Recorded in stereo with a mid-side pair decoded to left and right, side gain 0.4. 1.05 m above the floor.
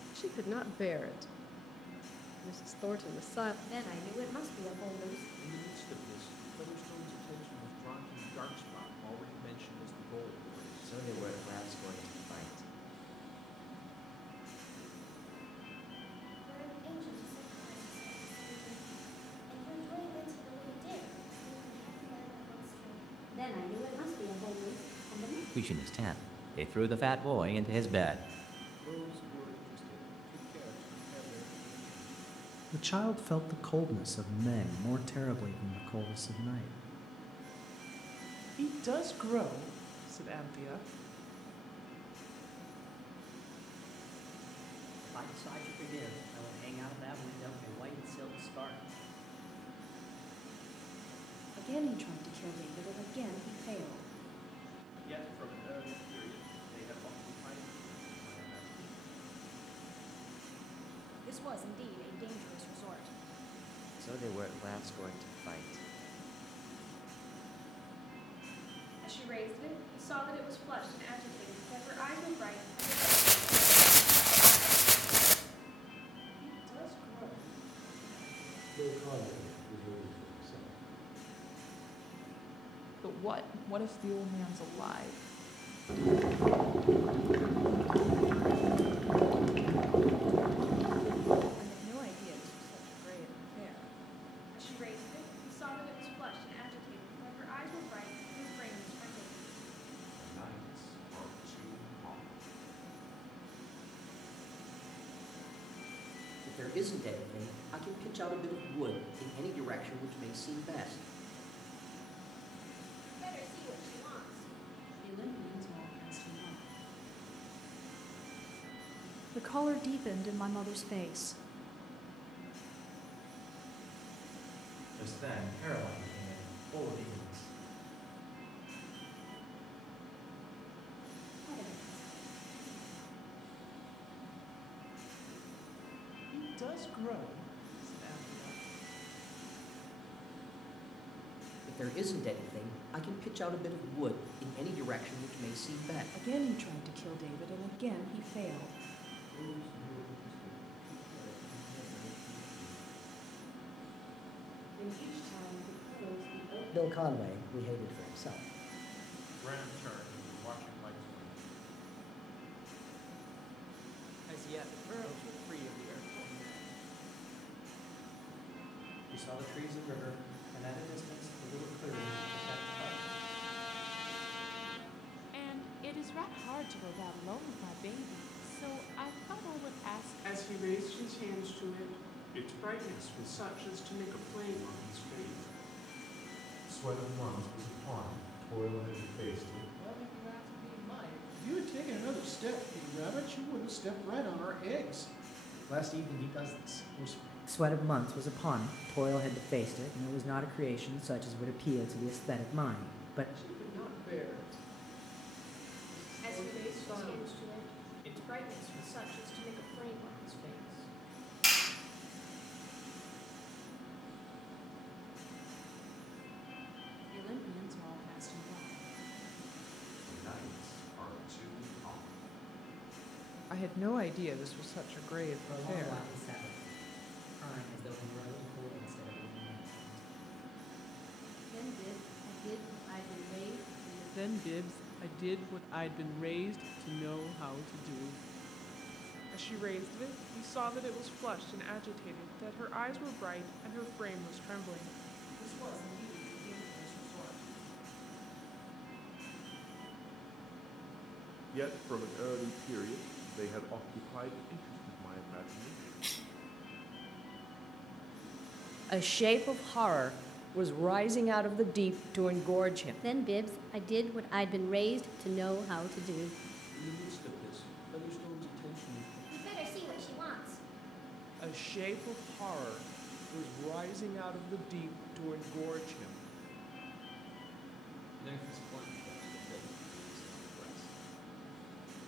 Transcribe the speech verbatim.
She could not bear it. Missus Thornton was silent. Then I knew it must be a whole news. In the midst of this, Featherstone's attention was drawn to the dark spot already mentioned as the goal. So they were at last going to fight. We're an angel to sacrifice yourself, and you're doing it the way you did, so you can have that on straight. Then I knew it must be a whole news. Completion is ten. They threw the fat boy into his bed. The child felt the coldness of men more terribly than the coldness of night. He does grow, said Anthea. If I decide to forgive, I will hang out of that window a white silk scarf. Again he tried to kill David, and again he failed. Yet from an early period, they have often tried to my imagination. This was indeed a dangerous resort. So they were at last going to fight. As she raised it, he saw that it was flushed and agitated, yet her eyes were bright. He does grow. No confidence is only for himself. But what? What if the old man's alive? If there isn't anything, I can pitch out a bit of wood in any direction which may seem best. Better see what she wants. Leland leans more against her mouth. The color deepened in my mother's face. Just then, Caroline came in, full of eagerness. Does grow, said Anthea. If there isn't anything, I can pitch out a bit of wood in any direction which may seem best. Again he tried to kill David, and again he failed. And each time he closed the oak. Bill Conway, we hated for himself. Graham turned and was watching lights swing. As yet, the girls were free of the earth. We saw the trees and river, and at a distance, the little clearing of the fat hut. And it is rather hard to go down alone with my baby, so I thought I would ask. As he raised his hands to it, its brightness was such as to make a flame on his face. The sweat of months was upon him, toil had defaced him. Well, if you ask me, Mike, if you had taken another step, Peter Rabbit, you would have stepped right on our eggs. Last evening he does this. We're sweat of months was upon it, toil had defaced it, and it was not a creation such as would appeal to the aesthetic mind. But she could not bear it. As he raised his hands to it, its brightness was such as to make a flame on his face. The Olympians are all casting down. The nights are too long. I had no idea this was such a grave affair. Crying as though he rose cool instead of being mad. Then Bibbs, I did what I'd been raised to know. Then Bibbs, I did what I'd been raised to know how to do. As she raised it, he saw that it was flushed and agitated, that her eyes were bright and her frame was trembling. This was indeed a dangerous resort. Yet from an early period, they had occupied and interested my imagination. A shape of horror was rising out of the deep to engorge him. Then, Bibbs, I did what I'd been raised to know how to do. In the midst of this, Featherstone's attention... You better see what she wants. A shape of horror was rising out of the deep to engorge him.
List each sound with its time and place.
0.1 s a woman speaking: 30° left, 0.7 m
3.6 s a woman speaking: 30° left, 1.6 m
5.4 s a man speaking: 60° left, 1.2 m
10.8 s a man speaking: 65° left, 1.4 m
16.5 s a woman speaking: 5° left, 5 m
23.3 s a woman speaking: 10° left, 2 m
25.6 s a man speaking: 40° right, 0.5 m
28.8 s a man speaking: 40° right, 1.7 m
32.7 s a man speaking: 5° left, 0.8 m
38.6 s a woman speaking: 45° right, 1.1 m
45.0 s a man speaking: 35° right, 1.8 m
51.6 s a woman speaking: 15° right, 1.6 m
55.1 s a man speaking: 15° left, 2.5 m
61.2 s a woman speaking: 55° right, 1.2 m
64.0 s a man speaking: 5° left, 0.7 m
69.0 s a woman speaking: 15° right, 3 m
72.8 s tearing paper: straight ahead, 0.7 m
76.4 s a woman speaking: 20° right, 3.5 m
78.7 s a man speaking: 50° right, 3 m
83.0 s a woman speaking: 45° left, 1.0 m
85.9 s boiling: 20° right, 1.3 m
91.6 s a woman speaking: 15° right, 1.3 m
94.5 s a woman speaking: 20° left, 2.5 m
100.2 s a man speaking: 45° left, 3 m
106.5 s a man speaking: 25° right, 2 m
113.0 s a woman speaking: 20° left, 4 m
115.0 s a woman speaking: 65° left, 1.9 m
119.3 s a woman speaking: 20° right, 0.9 m
125.0 s a man speaking: 65° right, 3 m
131.4 s a woman speaking: 15° right, 2 m
136.3 s a woman speaking: 70° left, 1.3 m
141.7 s a man speaking: 25° left, 1.3 m
146.1 s a woman speaking: 45° right, 1.3 m
149.3 s a man speaking: 70° left, 4.5 m
154.8 s a woman speaking: 65° right, 3 m
156.7 s a man speaking: 50° left, 1.0 m
159.4 s a man speaking: 55° left, 1.8 m
164.3 s a woman speaking: 45° right, 1.0 m
169.1 s a man speaking: 35° left, 3 m
171.9 s a trumpet: 50° left, 1.7 m
175.3 s a woman speaking: 70° left, 0.5 m
180.2 s a woman speaking: 55° left, 2.5 m
186.7 s a man speaking: 5° left, 4.5 m
189.8 s a woman speaking: 10° left, 3.5 m
191.3 s a man speaking: 35° right, 2 m
195.7 s a man speaking: 35° left, 1.9 m
197.5 s a man speaking: 10° left, 0.8 m
203.3 s a woman speaking: 20° left, 3.5 m
206.2 s a woman speaking: 15° left, 4.5 m
211.4 s a clap: 5° left, 5 m
217.1 s a woman speaking: 20° right, 1.9 m
220.1 s a man speaking: 40° left, 3.5 m
223.5 s a woman speaking: 35° left, 0.6 m
225.5 s a man speaking: 15° left, 3.5 m
231.5 s a woman speaking: 20° right, 1.3 m
234.2 s a woman speaking: 20° left, 0.6 m
239.3 s a woman speaking: 35° right, 0.6 m
245.4 s a woman speaking: 20° left, 4.5 m
251.5 s a man speaking: 35° right, 0.7 m
256.0 s a cough: straight ahead, 0.8 m
258.9 s a woman speaking: 30° right, 0.6 m
263.0 s a woman speaking: 20° right, 0.7 m
266.8 s a man speaking: 35° left, 1.5 m
269.3 s a woman speaking: 55° right, 2.5 m
271.4 s a woman speaking: 50° right, 0.8 m
278.2 s a man speaking: 5° right, 3 m